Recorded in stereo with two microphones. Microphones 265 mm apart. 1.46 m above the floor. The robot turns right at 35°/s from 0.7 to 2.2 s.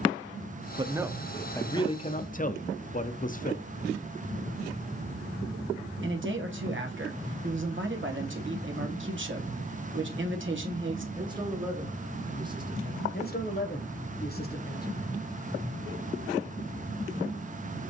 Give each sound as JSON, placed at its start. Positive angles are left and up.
{"t": 0.8, "sound": "a man speaking", "side_deg": -15, "distance_m": 0.5}
{"t": 6.0, "sound": "a man speaking", "side_deg": -45, "distance_m": 1.1}
{"t": 11.2, "sound": "a man speaking", "side_deg": -15, "distance_m": 1.7}
{"t": 13.1, "sound": "a man speaking", "side_deg": 35, "distance_m": 0.8}